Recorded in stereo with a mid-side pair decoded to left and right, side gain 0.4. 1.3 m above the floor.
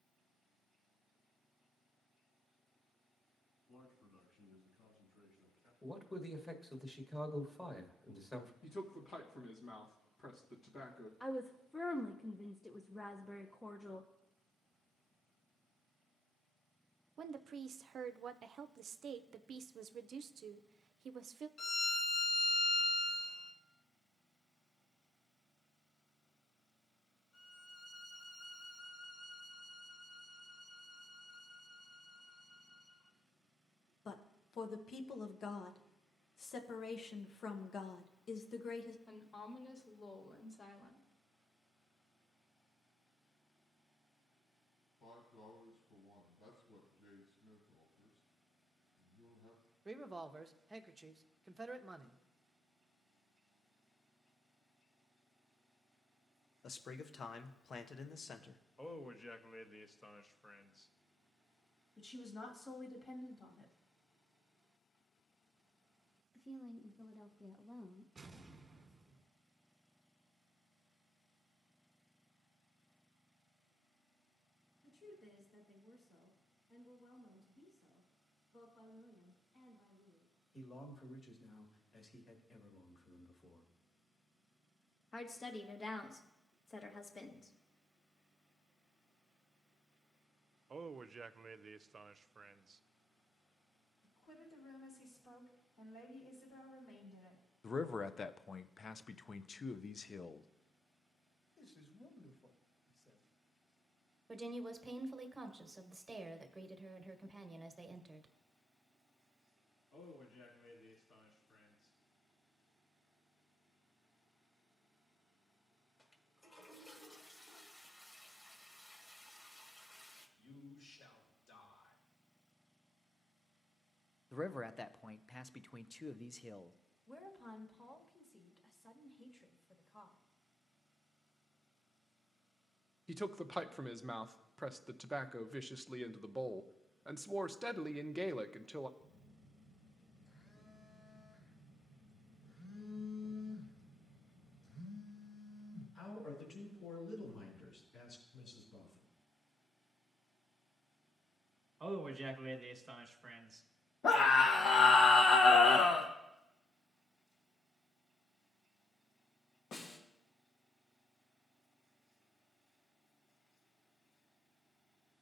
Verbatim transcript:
Large production is the concentration of capital. What were the effects of the Chicago fire in December? He took the pipe from his mouth, pressed the tobacco. I was firmly convinced it was raspberry cordial. When the priest heard what a helpless state the beast was reduced to, he was filled. But for the people of God, separation from God is the greatest. An ominous lull and silence. Five dollars for one. That's what Jay Smith offers. You don't have. Three revolvers, handkerchiefs, Confederate money. A sprig of thyme planted in the center. Oh, ejaculated the astonished friends. But she was not solely dependent on it. Feeling in Philadelphia alone. The truth is that they were so, and were well known to be so, both by William and by Louis. He longed for riches now as he had ever longed for them before. Hard study, no doubt, said her husband. Oh, ejaculated the astonished friends. He quitted the room as he spoke, and Lady Isabel remained in it. The river at that point passed between two of these hills. This is wonderful, he said. Virginia was painfully conscious of the stare that greeted her and her companion as they entered. Oh, ejaculated the astonished friends. You shall die. The river at that point passed between two of these hills. Whereupon Paul conceived a sudden hatred for the cause. He took the pipe from his mouth, pressed the tobacco viciously into the bowl, and swore steadily in Gaelic until... How are the two poor little minders? Asked Missus Buff. Oh, ejaculated the astonished friends. Ah!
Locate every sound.
3.7 s a man speaking: 45° left, 2.5 m; by 5.7 s 60° left, 3.5 m
5.8 s a man speaking: 10° left, 1.4 m
8.6 s a man speaking: 65° left, 1.5 m
11.2 s a woman speaking: 15° left, 0.7 m
17.2 s a woman speaking: 65° right, 0.5 m
21.6 s a violin: 40° left, 0.8 m
27.3 s a violin: 65° left, 2.5 m
34.0 s a woman speaking: 65° left, 1.0 m
39.1 s a woman speaking: 35° left, 1.7 m
45.0 s a man speaking: 60° left, 4 m
49.9 s a man speaking: 20° right, 0.9 m
56.6 s a man speaking: 55° left, 0.8 m
58.8 s a man speaking: 25° left, 1.0 m
62.0 s a woman speaking: 40° left, 2 m
66.3 s a woman speaking: 20° left, 0.8 m
68.2 s an explosion: 35° right, 1.3 m
74.8 s a woman speaking: 60° left, 3.5 m
80.5 s a man speaking: 45° left, 2 m
85.1 s a woman speaking: 40° left, 1.4 m
90.7 s a man speaking: 40° right, 0.5 m
94.0 s a woman speaking: 70° left, 4 m
97.6 s a man speaking: 45° left, 0.6 m
101.6 s a man speaking: 35° left, 1.8 m
104.3 s a woman speaking: 25° right, 1.3 m
109.9 s a man speaking: 50° left, 2.5 m
116.0 s a toilet flushing: 25° left, 1.6 m
120.4 s a man speaking: 70° left, 3.5 m
124.3 s a man speaking: 15° left, 0.6 m
127.1 s a woman speaking: 25° left, 1.6 m
133.1 s a man speaking: 5° right, 0.7 m
139.0 s a phone buzzing: 45° left, 2.5 m
145.9 s a man speaking: 50° left, 3 m
151.8 s a man speaking: 35° right, 1.4 m
154.0 s a scream: 55° left, 1.1 m
159.7 s a snare drum: 65° left, 1.9 m